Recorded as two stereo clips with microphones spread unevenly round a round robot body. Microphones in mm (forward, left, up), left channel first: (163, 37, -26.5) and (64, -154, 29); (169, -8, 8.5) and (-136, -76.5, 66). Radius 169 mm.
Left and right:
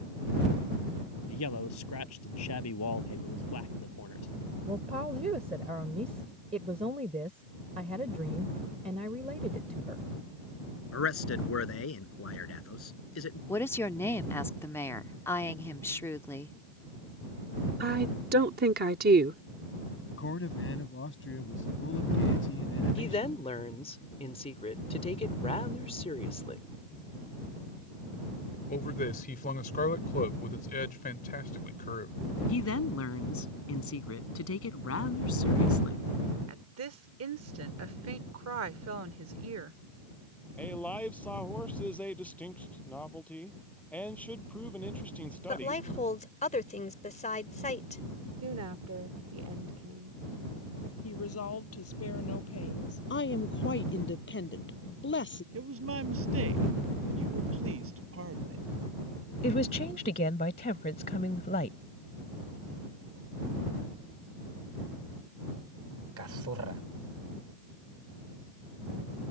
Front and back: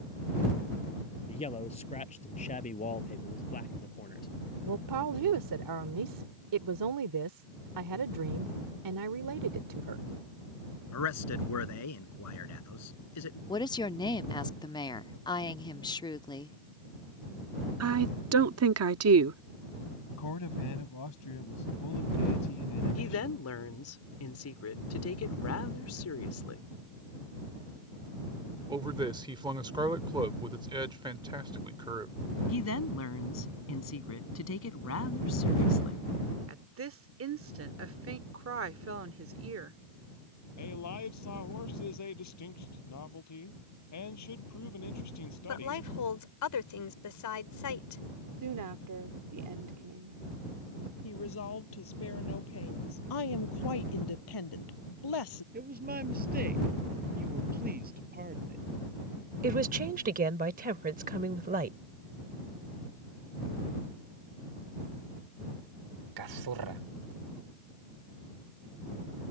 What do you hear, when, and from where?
1.3 s a man speaking: 85° left; by 4.3 s 80° left
4.7 s a woman speaking: 165° left
10.9 s a man speaking: 55° left
13.5 s a woman speaking: 45° left
17.8 s a woman speaking: 160° right
20.1 s a man speaking: 40° left
22.9 s a woman speaking: 20° left
28.7 s a man speaking: 110° left
32.5 s a woman speaking: 60° left
36.5 s a woman speaking: 120° right
40.6 s a man speaking: 20° right
45.5 s a woman speaking: 15° left
48.4 s a woman speaking: 140° right
51.0 s a woman speaking: 65° left
53.1 s a woman speaking: 30° left
55.5 s a woman speaking: 105° right
59.4 s a woman speaking: 125° left
66.2 s a man speaking: 160° right